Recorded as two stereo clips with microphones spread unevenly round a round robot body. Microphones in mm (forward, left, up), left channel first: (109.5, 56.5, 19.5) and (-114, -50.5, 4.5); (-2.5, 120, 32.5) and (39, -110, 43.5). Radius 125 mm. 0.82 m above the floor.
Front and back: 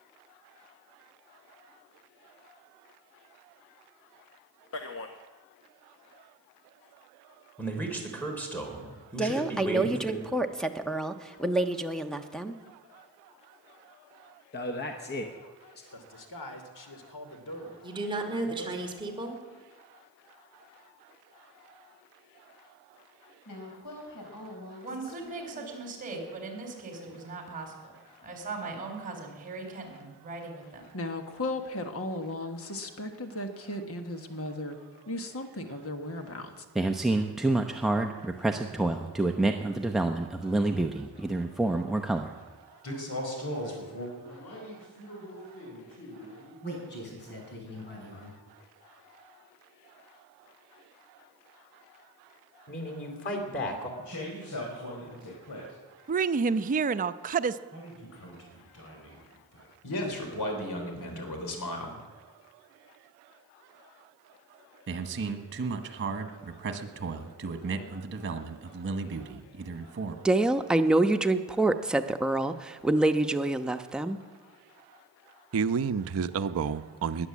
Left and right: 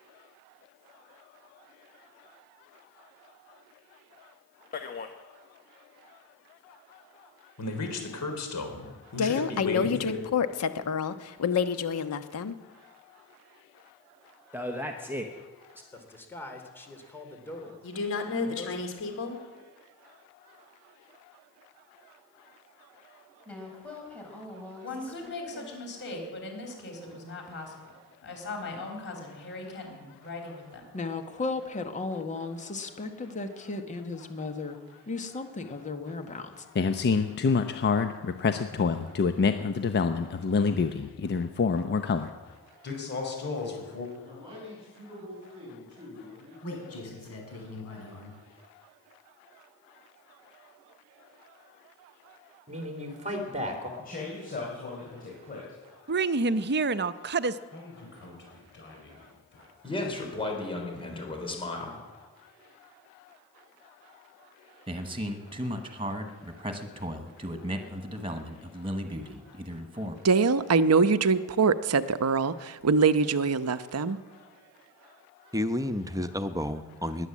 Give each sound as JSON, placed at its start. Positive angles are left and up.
{"t": 4.7, "sound": "a man speaking", "azimuth_deg": 55, "distance_m": 0.9}
{"t": 7.6, "sound": "a man speaking", "azimuth_deg": 110, "distance_m": 3.5}
{"t": 9.2, "sound": "a woman speaking", "azimuth_deg": 115, "distance_m": 1.0}
{"t": 14.5, "sound": "a man speaking", "azimuth_deg": 0, "distance_m": 1.1}
{"t": 15.9, "sound": "a man speaking", "azimuth_deg": 20, "distance_m": 2.5}
{"t": 17.8, "sound": "a woman speaking", "azimuth_deg": 135, "distance_m": 2.5}
{"t": 23.4, "sound": "a woman speaking", "azimuth_deg": 15, "distance_m": 5.0}
{"t": 24.8, "sound": "a woman speaking", "azimuth_deg": 145, "distance_m": 4.0}
{"t": 30.9, "sound": "a woman speaking", "azimuth_deg": 50, "distance_m": 1.6}
{"t": 36.8, "sound": "a man speaking", "azimuth_deg": 120, "distance_m": 0.7}
{"t": 42.8, "sound": "a man speaking", "azimuth_deg": 55, "distance_m": 5.0}
{"t": 44.2, "sound": "a man speaking", "azimuth_deg": -5, "distance_m": 7.0}
{"t": 46.6, "sound": "a man speaking", "azimuth_deg": 75, "distance_m": 6.5}
{"t": 52.7, "sound": "a man speaking", "azimuth_deg": -20, "distance_m": 3.5}
{"t": 54.0, "sound": "a man speaking", "azimuth_deg": 45, "distance_m": 3.5}
{"t": 56.1, "sound": "a woman speaking", "azimuth_deg": -110, "distance_m": 0.6}
{"t": 57.7, "sound": "a man speaking", "azimuth_deg": 60, "distance_m": 5.0}
{"t": 59.8, "sound": "a man speaking", "azimuth_deg": 30, "distance_m": 4.0}
{"t": 64.9, "sound": "a man speaking", "azimuth_deg": -145, "distance_m": 1.3}
{"t": 70.2, "sound": "a woman speaking", "azimuth_deg": -70, "distance_m": 0.7}
{"t": 75.5, "sound": "a man speaking", "azimuth_deg": -155, "distance_m": 0.7}